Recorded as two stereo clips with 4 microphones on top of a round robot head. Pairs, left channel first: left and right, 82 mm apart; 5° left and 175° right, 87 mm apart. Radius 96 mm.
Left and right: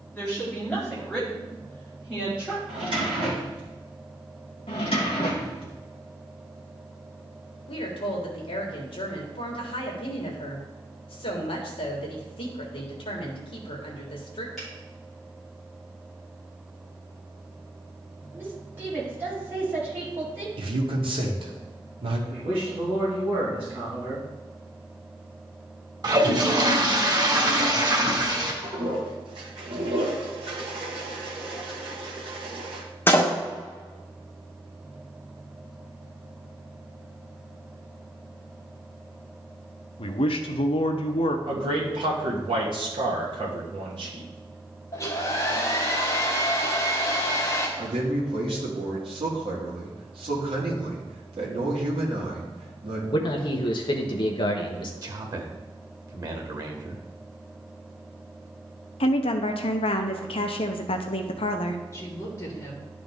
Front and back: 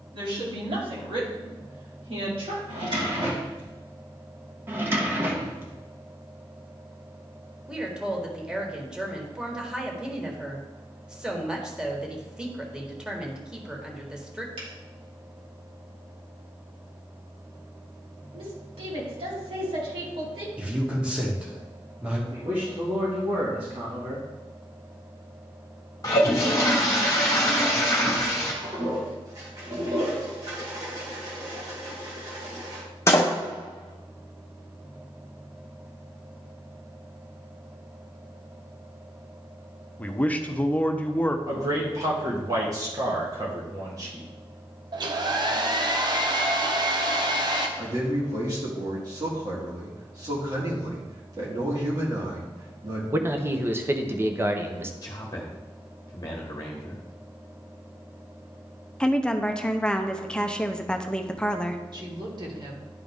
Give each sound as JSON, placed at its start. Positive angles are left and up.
{"t": 0.1, "sound": "a woman speaking", "azimuth_deg": 170, "distance_m": 3.0}
{"t": 2.7, "sound": "a drawer", "azimuth_deg": -130, "distance_m": 3.0}
{"t": 4.7, "sound": "a drawer", "azimuth_deg": 125, "distance_m": 1.1}
{"t": 7.7, "sound": "a woman speaking", "azimuth_deg": 105, "distance_m": 1.5}
{"t": 14.6, "sound": "a finger snap", "azimuth_deg": 180, "distance_m": 3.0}
{"t": 18.3, "sound": "a woman speaking", "azimuth_deg": -160, "distance_m": 2.5}
{"t": 20.6, "sound": "a man speaking", "azimuth_deg": -95, "distance_m": 1.6}
{"t": 22.3, "sound": "a man speaking", "azimuth_deg": -130, "distance_m": 2.0}
{"t": 26.0, "sound": "a toilet flushing", "azimuth_deg": -50, "distance_m": 1.4}
{"t": 28.6, "sound": "a toilet flushing", "azimuth_deg": -115, "distance_m": 1.6}
{"t": 33.1, "sound": "a door slam", "azimuth_deg": 45, "distance_m": 0.7}
{"t": 40.0, "sound": "a man speaking", "azimuth_deg": 80, "distance_m": 0.8}
{"t": 41.5, "sound": "a man speaking", "azimuth_deg": -120, "distance_m": 1.6}
{"t": 44.9, "sound": "a hair dryer", "azimuth_deg": 150, "distance_m": 0.7}
{"t": 47.8, "sound": "a man speaking", "azimuth_deg": -115, "distance_m": 1.9}
{"t": 53.1, "sound": "a man speaking", "azimuth_deg": 125, "distance_m": 0.9}
{"t": 55.0, "sound": "a man speaking", "azimuth_deg": -50, "distance_m": 1.6}
{"t": 59.0, "sound": "a woman speaking", "azimuth_deg": 90, "distance_m": 0.6}
{"t": 61.9, "sound": "a woman speaking", "azimuth_deg": 155, "distance_m": 2.0}